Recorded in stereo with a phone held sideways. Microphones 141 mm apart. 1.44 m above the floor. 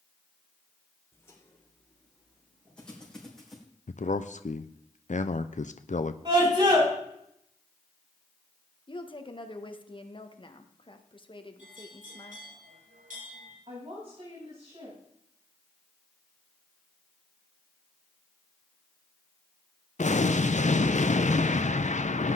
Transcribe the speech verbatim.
Petrovsky, anarchist delegate. You'll take another whiskey and milk now, Kraft persuaded with Satan's smile. I won't stay in this ship.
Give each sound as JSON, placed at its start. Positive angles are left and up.
{"t": 1.1, "sound": "footsteps", "side_deg": 20, "distance_m": 5.0}
{"t": 3.9, "sound": "a man speaking", "side_deg": 65, "distance_m": 0.7}
{"t": 6.2, "sound": "a scream", "side_deg": -35, "distance_m": 10.0}
{"t": 8.9, "sound": "a woman speaking", "side_deg": 40, "distance_m": 1.4}
{"t": 11.6, "sound": "a bell", "side_deg": -75, "distance_m": 5.0}
{"t": 13.7, "sound": "a woman speaking", "side_deg": -45, "distance_m": 9.0}
{"t": 20.0, "sound": "an explosion", "side_deg": 65, "distance_m": 0.7}